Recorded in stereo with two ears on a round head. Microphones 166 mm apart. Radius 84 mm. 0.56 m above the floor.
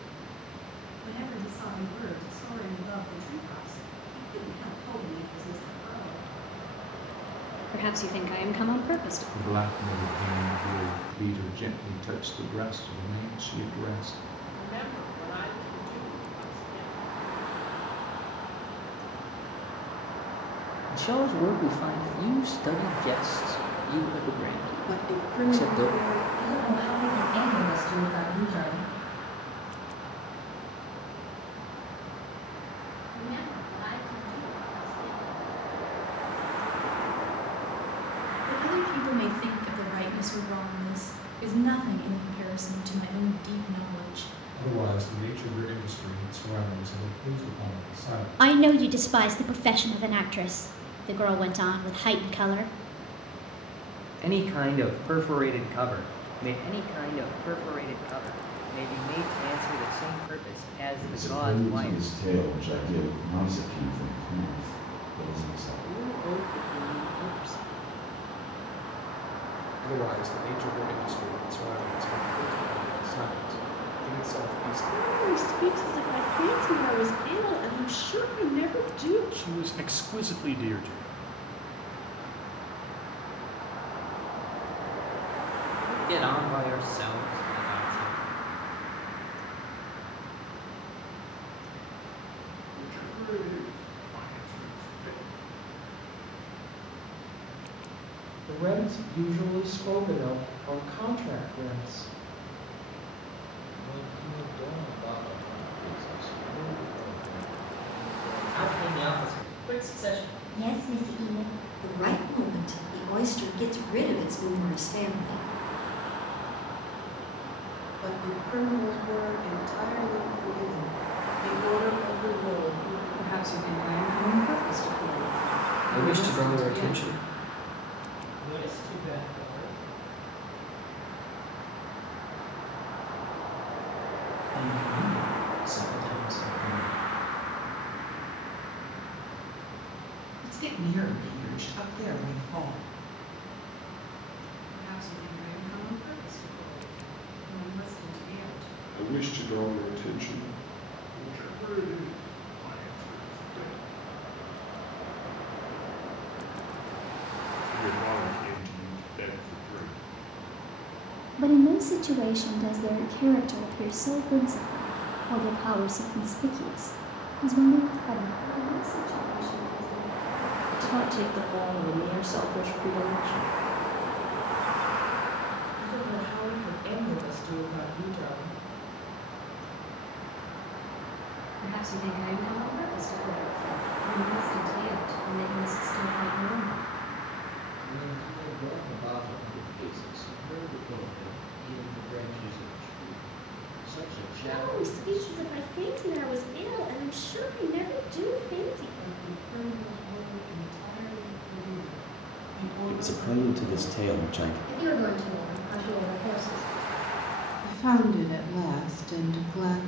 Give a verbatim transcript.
Whenever he saw a bird soaring above the treetops, he couldn't help hoping it was Mister Crow. Perhaps you think I am come on purpose to... The black-netted hand of the old beater gently touched the breast of the man she addressed. Remember what I can do once again. In Shaw's work we find that you studied guests, you epigram. But if criminals were very ill, how did any of us do without you, darling? Remember what I can do once again. What other people may think of the rightness or wrongness is nothing in comparison to my own deep knowledge. Otherwise, the nature of your industry and surroundings have imposed upon the silence. I know you despise the profession of an actress, the girl went on with heightened color. Any kind of perforated cover, may any kind of perforated cover may be made to answer the same purpose as the god wife. This tale which I give Monsecue from Plymouth, but is himself. Otherwise, the nature of your industry and surroundings have imposed upon the silence. In itself peaceful. Oh, he speaks as if I fancied I was ill, and I'm sure I never do. She was exquisitely dear to you. Get on by yourselves, Ragazzi. The rents usually spoken of are contract rents. What you have done about the business? Out came the officer. Quick succession. Yes, Miss Eden. The right moment, the oyster gets rid of its numerous family. But if criminals were entirely forgiven, the order of the world, perhaps you think I am come on purpose to correct. I wish to draw your attention. Yes, too bad, daughter. Inconvenient, sometimes important. Let's get nearer, Peter. Up there by the fall. Perhaps you think I am come on purpose to correct. I wish to draw your attention. Whichever it is, my answer is dead. Your father came to you to beg for drink. But in no situation does their character appear so whimsical, or their power so conspicuous, as when they are threatened. But in no situation does their character... Let's not take the fall of a mere selfish predilection. I don't know how we could any of us do without you, darling. Perhaps you think I am come on purpose to quarrel with you, for you must into the out, and that you must still fight your own battle. When you have gone about a hundred paces, heard the purple, even the branches of the tree. Such a shadow. Oh, he speaks as if I fancied I was ill, and I'm sure I never do fancy. It was a prelude to this tale which I... If you are going to war, how do you order horses? I found it at last, and glad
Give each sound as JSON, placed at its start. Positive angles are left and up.
{"t": 1.0, "sound": "a woman speaking", "side_deg": -30, "distance_m": 4.0}
{"t": 7.7, "sound": "a woman speaking", "side_deg": 35, "distance_m": 0.7}
{"t": 9.3, "sound": "a man speaking", "side_deg": -25, "distance_m": 1.2}
{"t": 14.5, "sound": "a woman speaking", "side_deg": 15, "distance_m": 2.0}
{"t": 20.9, "sound": "a man speaking", "side_deg": 20, "distance_m": 0.6}
{"t": 24.9, "sound": "a woman speaking", "side_deg": 50, "distance_m": 1.0}
{"t": 26.4, "sound": "a woman speaking", "side_deg": 0, "distance_m": 3.5}
{"t": 33.1, "sound": "a woman speaking", "side_deg": 10, "distance_m": 1.7}
{"t": 38.5, "sound": "a woman speaking", "side_deg": -60, "distance_m": 1.6}
{"t": 44.6, "sound": "a man speaking", "side_deg": -35, "distance_m": 3.5}
{"t": 48.4, "sound": "a woman speaking", "side_deg": -30, "distance_m": 0.7}
{"t": 54.2, "sound": "a man speaking", "side_deg": -15, "distance_m": 0.9}
{"t": 56.6, "sound": "a man speaking", "side_deg": 10, "distance_m": 0.6}
{"t": 61.0, "sound": "a man speaking", "side_deg": -50, "distance_m": 5.0}
{"t": 65.9, "sound": "a woman speaking", "side_deg": -5, "distance_m": 0.8}
{"t": 69.8, "sound": "a man speaking", "side_deg": 5, "distance_m": 1.7}
{"t": 74.9, "sound": "a woman speaking", "side_deg": 35, "distance_m": 1.1}
{"t": 79.3, "sound": "a man speaking", "side_deg": -10, "distance_m": 0.6}
{"t": 85.9, "sound": "a man speaking", "side_deg": -10, "distance_m": 1.1}
{"t": 92.7, "sound": "a man speaking", "side_deg": -20, "distance_m": 4.5}
{"t": 98.5, "sound": "a woman speaking", "side_deg": -30, "distance_m": 2.0}
{"t": 103.8, "sound": "a man speaking", "side_deg": 35, "distance_m": 2.0}
{"t": 108.5, "sound": "a man speaking", "side_deg": 10, "distance_m": 2.5}
{"t": 110.5, "sound": "a woman speaking", "side_deg": 0, "distance_m": 3.0}
{"t": 111.8, "sound": "a woman speaking", "side_deg": 60, "distance_m": 1.7}
{"t": 118.0, "sound": "a woman speaking", "side_deg": 0, "distance_m": 3.0}
{"t": 123.2, "sound": "a woman speaking", "side_deg": 20, "distance_m": 1.5}
{"t": 125.9, "sound": "a man speaking", "side_deg": -10, "distance_m": 1.7}
{"t": 128.4, "sound": "a woman speaking", "side_deg": -50, "distance_m": 5.5}
{"t": 134.5, "sound": "a woman speaking", "side_deg": -60, "distance_m": 2.0}
{"t": 140.4, "sound": "a woman speaking", "side_deg": -25, "distance_m": 4.0}
{"t": 144.8, "sound": "a woman speaking", "side_deg": -35, "distance_m": 5.0}
{"t": 148.9, "sound": "a man speaking", "side_deg": 45, "distance_m": 1.4}
{"t": 151.2, "sound": "a man speaking", "side_deg": -25, "distance_m": 5.5}
{"t": 157.7, "sound": "a man speaking", "side_deg": 45, "distance_m": 1.6}
{"t": 161.4, "sound": "a woman speaking", "side_deg": -20, "distance_m": 0.6}
{"t": 168.4, "sound": "a woman speaking", "side_deg": 55, "distance_m": 1.5}
{"t": 170.7, "sound": "a woman speaking", "side_deg": -15, "distance_m": 1.0}
{"t": 175.8, "sound": "a woman speaking", "side_deg": -55, "distance_m": 2.0}
{"t": 181.6, "sound": "a woman speaking", "side_deg": -35, "distance_m": 4.0}
{"t": 187.8, "sound": "a man speaking", "side_deg": -50, "distance_m": 4.5}
{"t": 194.4, "sound": "a woman speaking", "side_deg": -35, "distance_m": 1.3}
{"t": 199.0, "sound": "a woman speaking", "side_deg": -45, "distance_m": 3.5}
{"t": 202.9, "sound": "a man speaking", "side_deg": 40, "distance_m": 1.0}
{"t": 204.7, "sound": "a woman speaking", "side_deg": -55, "distance_m": 4.0}
{"t": 207.6, "sound": "a woman speaking", "side_deg": 20, "distance_m": 1.1}